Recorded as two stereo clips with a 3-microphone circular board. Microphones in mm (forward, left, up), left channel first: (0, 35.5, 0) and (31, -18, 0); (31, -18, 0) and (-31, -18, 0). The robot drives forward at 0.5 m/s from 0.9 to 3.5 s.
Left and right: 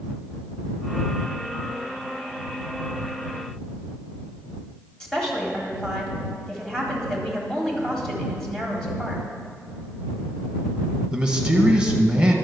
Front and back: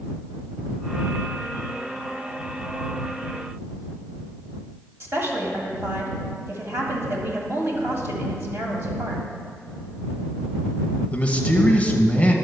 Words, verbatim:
"Especially," I replied, "if it happens that we have only crossed it in its narrowest part." "The mysterious man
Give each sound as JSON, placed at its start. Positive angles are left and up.
{"t": 5.0, "sound": "a woman speaking", "azimuth_deg": -170, "distance_m": 1.7}
{"t": 11.1, "sound": "a man speaking", "azimuth_deg": -10, "distance_m": 0.9}